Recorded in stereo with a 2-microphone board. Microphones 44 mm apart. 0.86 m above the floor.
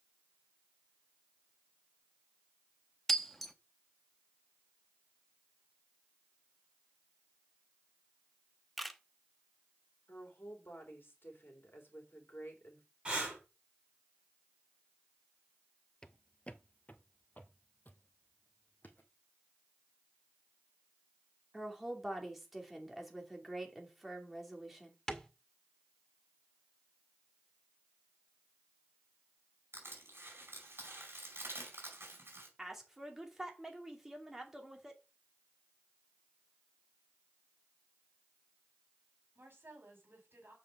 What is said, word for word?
Her whole body stiffened as with a great and Her whole body stiffened as with a great and firm resolution. Ask for a good fat megarethium and have done with it. Marcella's lifted up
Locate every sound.
3.1 s breaking glass: 5° left (ahead or behind), 0.8 m
8.8 s a camera shutter: centre (ahead or behind), 0.7 m
10.1 s a woman speaking: 60° left (ahead or behind), 3.5 m
13.1 s breathing: 25° right (ahead or behind), 6 m
16.0 s footsteps: 20° left (ahead or behind), 0.8 m; by 19.1 s 40° left (ahead or behind), 2.5 m
21.5 s a woman speaking: centre (ahead or behind), 2.5 m
25.1 s tapping: 15° left (ahead or behind), 1.8 m
29.7 s crushing: 65° right (ahead or behind), 5 m
32.6 s a woman speaking: 5° right (ahead or behind), 2.5 m
39.4 s a woman speaking: 55° right (ahead or behind), 5 m